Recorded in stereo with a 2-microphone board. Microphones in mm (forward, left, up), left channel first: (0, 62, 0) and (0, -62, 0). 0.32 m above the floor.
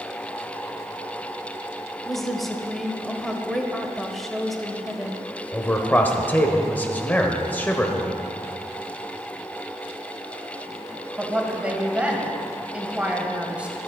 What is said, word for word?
Wisdom supreme, oh how great art thou showest in heaven. Over across the table, Missus Meredith shivered a little. But what could they do then? Inquired Adams.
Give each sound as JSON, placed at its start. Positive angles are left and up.
{"t": 2.0, "sound": "a woman speaking", "side_deg": 0, "distance_m": 1.2}
{"t": 5.5, "sound": "a man speaking", "side_deg": 15, "distance_m": 1.1}
{"t": 11.2, "sound": "a woman speaking", "side_deg": -10, "distance_m": 1.9}